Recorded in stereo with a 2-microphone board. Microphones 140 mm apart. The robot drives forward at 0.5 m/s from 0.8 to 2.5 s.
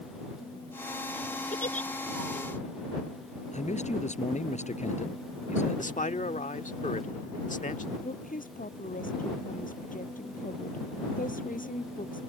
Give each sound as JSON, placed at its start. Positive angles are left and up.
{"t": 1.5, "sound": "a giggle", "side_deg": 65}
{"t": 3.5, "sound": "a man speaking", "side_deg": 55}
{"t": 5.8, "sound": "a man speaking", "side_deg": 65}
{"t": 8.0, "sound": "a woman speaking", "side_deg": 80}